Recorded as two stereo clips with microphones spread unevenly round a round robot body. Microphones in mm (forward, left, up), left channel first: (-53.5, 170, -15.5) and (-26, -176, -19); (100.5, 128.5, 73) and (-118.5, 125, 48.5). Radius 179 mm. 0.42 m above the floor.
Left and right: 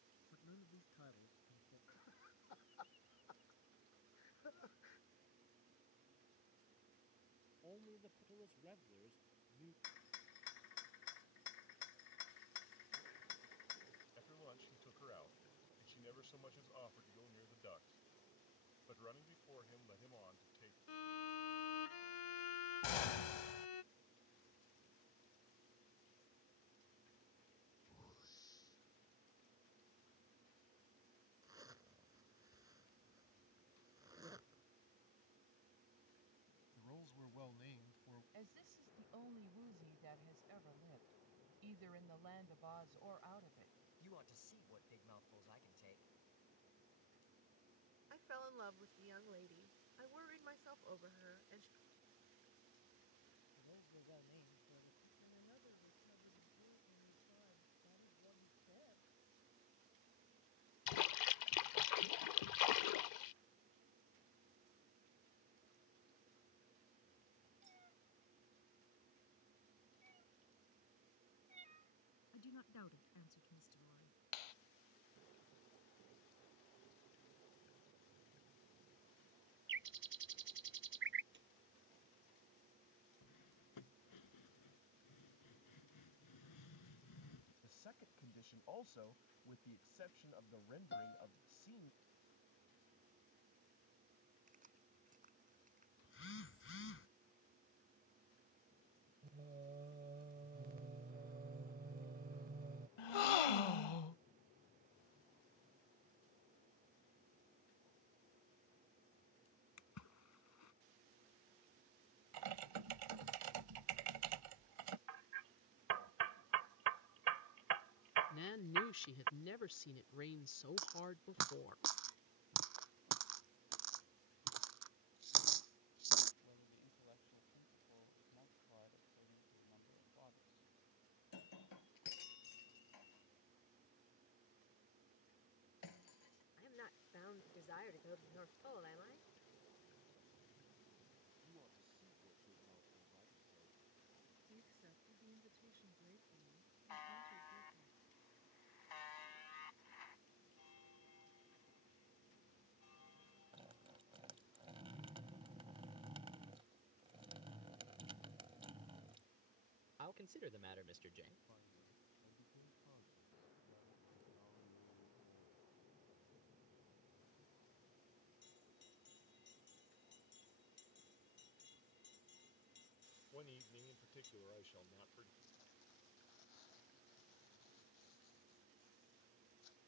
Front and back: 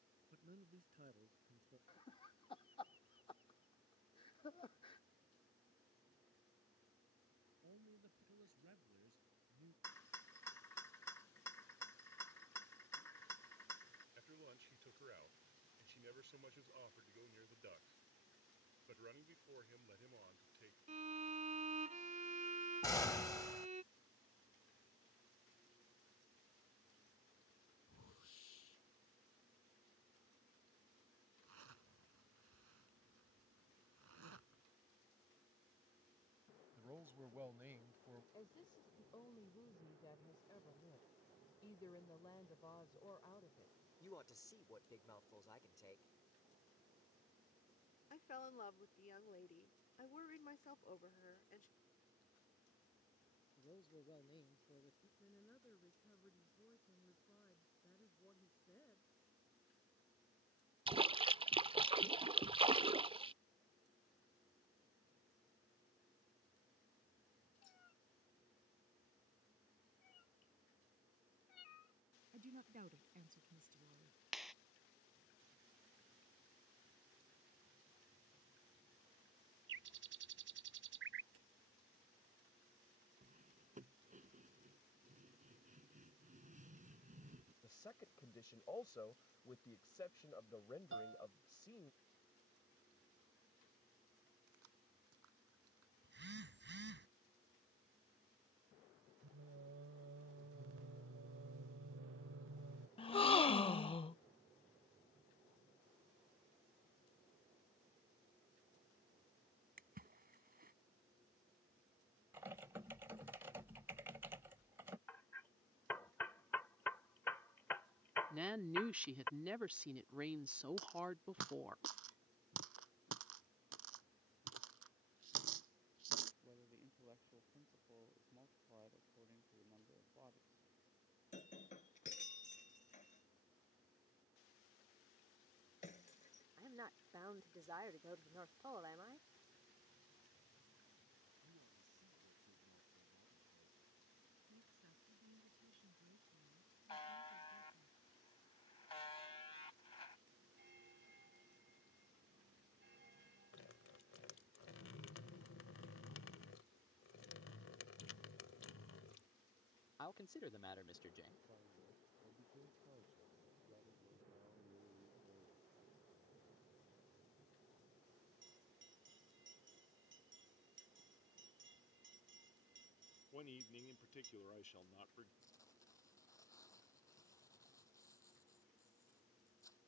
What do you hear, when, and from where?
0.3 s a man speaking: 135° left; by 1.8 s 125° left
1.9 s laughter: 65° left
7.6 s a man speaking: 170° right
9.8 s a rattle: 80° left
14.2 s a man speaking: 170° left
20.9 s a violin: 120° left
22.8 s an explosion: 80° left
27.9 s a whoosh: 15° left
31.4 s a zipper: 165° right
36.8 s a man speaking: 100° left
38.3 s a woman speaking: 75° right
44.0 s a man speaking: 80° left
48.1 s a woman speaking: 50° right
53.6 s a man speaking: 70° left
55.2 s a woman speaking: 80° left
60.9 s a splash: 115° left
67.6 s a cat meowing: 15° right
72.3 s a woman speaking: 130° left
74.3 s a clap: 90° left
79.7 s a bird: 140° right
81.3 s tearing paper: 145° right
83.2 s cutlery clinking: 125° left
87.6 s a man speaking: 75° left
90.9 s a piano: 155° left
94.5 s keys jangling: 155° right
96.0 s a phone buzzing: 150° left
99.2 s singing: 150° right
103.0 s a gasp: 70° left
109.8 s a splash: 135° left
112.3 s typing on a keyboard: 100° right
115.1 s hammering: 85° right
118.3 s a woman speaking: 110° left
120.8 s a dropped coin: 130° right
126.4 s a man speaking: 105° left
131.3 s breaking glass: 55° left
136.6 s a woman speaking: 130° left
141.4 s a man speaking: 160° right
144.5 s a woman speaking: 150° right
146.9 s a buzzer: 65° left
150.3 s a bell: 145° left
153.5 s dripping: 10° right
160.0 s a man speaking: 60° right
161.5 s a man speaking: 125° left
168.4 s a bell: 155° left
173.3 s a man speaking: 35° left
175.4 s tearing paper: 75° left